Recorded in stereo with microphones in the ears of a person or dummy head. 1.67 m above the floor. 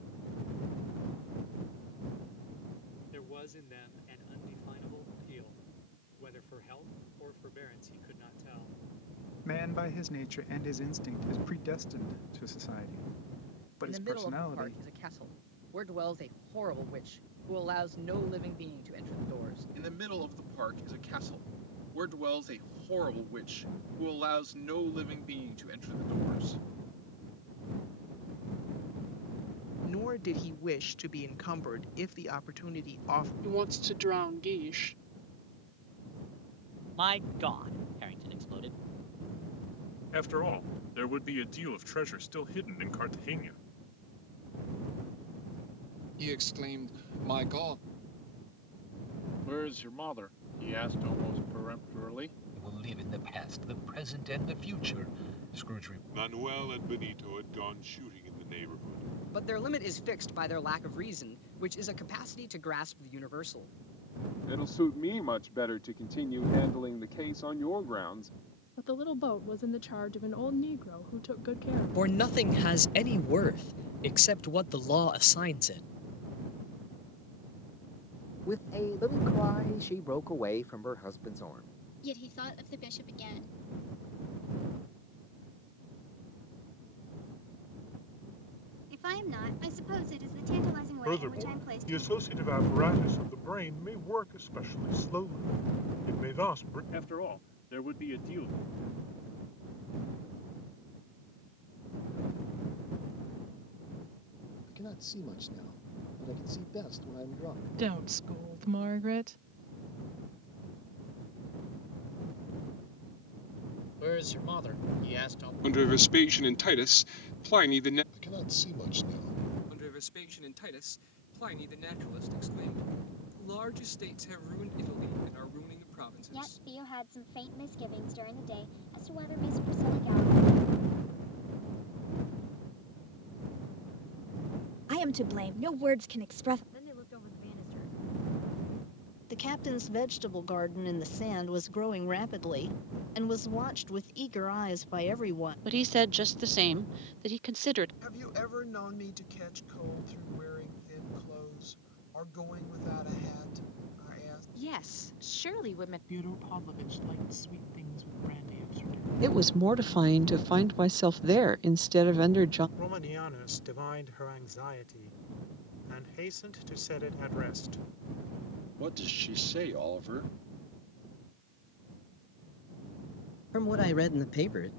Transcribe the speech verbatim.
There was in them an undefinable appeal, whether for help or forbearance he could not tell. Man, by his nature and his instinct, is predestined to society. But in his the middle personality... of the park is a castle, where dwells a horrible witch, who allows no living being to enter the doors. In the middle of the park is a castle, where dwells a horrible witch, who allows no living being to enter the doors. Nor did he wish to be encumbered if the opportunity offered. He wants to drown Guiche. My God, Harrington exploded. After all, there would be a deal of treasure still hidden in Cartagena. He exclaimed, "My God." "Where is your mother?" he asked almost peremptorily. "We will live in the past, the present, and the future," Scrooge replied. Manuel and Benito had gone shooting in the neighborhood. But their limit is fixed by their lack of reason, which is a capacity to grasp the universal. It'll suit me much better to continue handling the case on your grounds. But the little boat was in the charge of an old Negro who took good care of it. For nothing has any worth except what the law assigns it. With a little cry, she broke away from her husband's arm. Yet he thought of the bishop again. If I am not, I suppose it is the tantalizing way in which I am placed. The associative apparatus of the brain may work especially slowly. It may thus bring... After all, there would be a deal. I cannot see much now, but I can see best when I'm drunk. Don't scold, Margaret. "Where is your mother?" he asked. Under Vespasian and Titus, Pliny the ne- I cannot see much now. Under Vespasian and Titus, Pliny the naturalist exclaimed, "Large estates have ruined Italy and are ruining the provinces." Yet Theo had some faint misgivings during the day as to whether Miss Priscilla Galloway... "I am to blame. No words can express..." Then they looked over the banisters. The captain's vegetable garden in the sand was growing rapidly and was watched with eager eyes by everyone. But he said just the same that he considered... "Have you ever known me to catch cold through wearing thin clothes or going without a hat?" I asked. "Yes, surely women..." Fyodor Pavlovich liked sweet things with brandy extra. It was mortifying to find myself there instead of under John. Romanianus divined her anxiety and hastened to set it at rest. "What does she say, Oliver?" "From what I read in the paper,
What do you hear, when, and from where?
3.1 s a man speaking: 45° left (ahead or behind)
9.4 s a man speaking: 60° left (ahead or behind)
13.8 s a man speaking: 65° right (ahead or behind)
19.8 s a man speaking: 85° right
29.8 s a woman speaking: 55° left (ahead or behind)
33.4 s a woman speaking: 55° right (ahead or behind)
37.0 s a man speaking: 30° right (ahead or behind)
40.1 s a man speaking: 65° left (ahead or behind)
46.2 s a man speaking: 55° right (ahead or behind)
49.5 s a man speaking: 10° left (ahead or behind)
52.6 s a man speaking: centre (ahead or behind)
56.1 s a man speaking: 45° right (ahead or behind)
59.3 s a man speaking: 70° left (ahead or behind)
64.5 s a man speaking: 20° left (ahead or behind)
68.8 s a woman speaking: 80° left
72.0 s a man speaking: 55° left (ahead or behind)
78.5 s a man speaking: 15° left (ahead or behind)
82.0 s a woman speaking: 55° left (ahead or behind)
88.9 s a woman speaking: 80° right
91.0 s a man speaking: 10° left (ahead or behind)
96.9 s a man speaking: 50° left (ahead or behind)
104.7 s a man speaking: 25° left (ahead or behind)
107.8 s a woman speaking: 40° right (ahead or behind)
114.0 s a man speaking: 70° left (ahead or behind)
115.6 s a man speaking: 60° left (ahead or behind)
118.1 s a man speaking: 45° left (ahead or behind)
119.7 s a man speaking: 80° left
126.3 s a woman speaking: 25° left (ahead or behind)
134.9 s a woman speaking: 35° right (ahead or behind)
136.7 s a woman speaking: 70° left (ahead or behind)
139.3 s a woman speaking: 45° left (ahead or behind)
145.7 s a woman speaking: 40° right (ahead or behind)
148.0 s a woman speaking: 85° left
154.6 s a woman speaking: 65° left (ahead or behind)
156.1 s a woman speaking: 35° left (ahead or behind)
159.2 s a woman speaking: 25° right (ahead or behind)
162.8 s a man speaking: 85° left
168.8 s a man speaking: 65° right (ahead or behind)
173.5 s a man speaking: 75° left (ahead or behind)